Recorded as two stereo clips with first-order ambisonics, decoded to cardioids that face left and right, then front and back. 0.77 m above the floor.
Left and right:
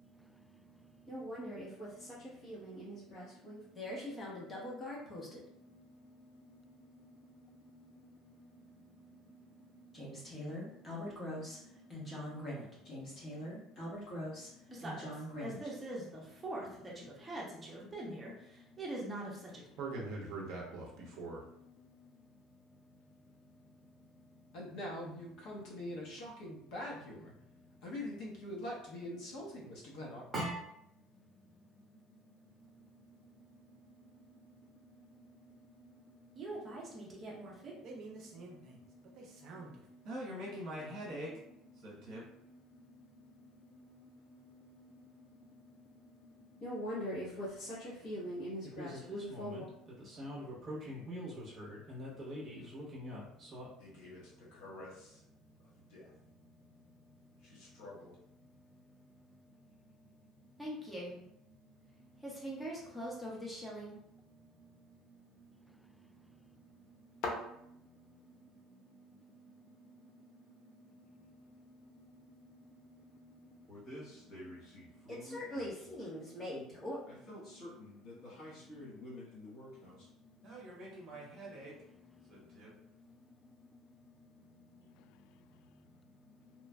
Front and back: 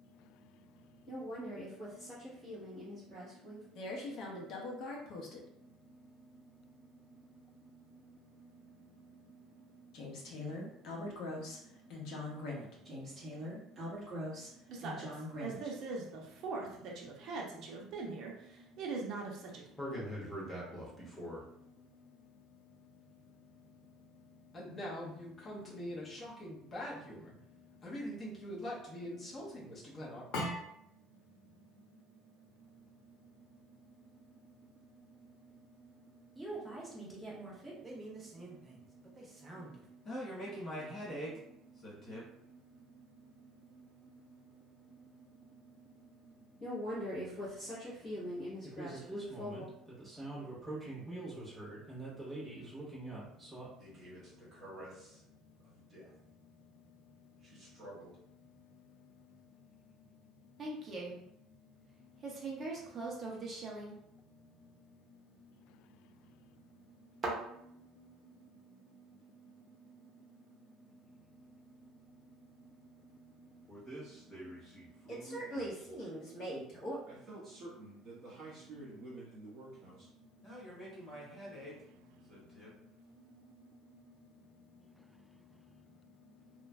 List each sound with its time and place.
1.1 s a woman speaking: straight ahead, 1.1 m; by 3.6 s 105° left, 1.3 m
3.8 s a woman speaking: 25° left, 0.6 m
9.9 s a woman speaking: 10° left, 0.8 m
12.8 s a woman speaking: 115° left, 1.5 m
14.7 s a woman speaking: 165° right, 0.6 m
19.8 s a man speaking: 75° right, 0.6 m
24.5 s a man speaking: 65° left, 0.8 m
30.3 s a thud: 15° right, 0.8 m
36.4 s a woman speaking: 85° right, 0.6 m
37.8 s a man speaking: 105° right, 0.6 m
40.0 s a man speaking: 60° right, 1.3 m
46.6 s a woman speaking: 65° left, 1.1 m
48.6 s a man speaking: 95° right, 1.0 m
53.8 s a man speaking: 105° left, 1.1 m
60.6 s a woman speaking: 165° left, 0.6 m
67.2 s a thud: 110° left, 0.6 m
73.7 s a man speaking: 50° left, 1.0 m
75.1 s a woman speaking: 25° left, 1.5 m
77.1 s a man speaking: 120° left, 1.3 m
80.4 s a man speaking: 55° right, 1.0 m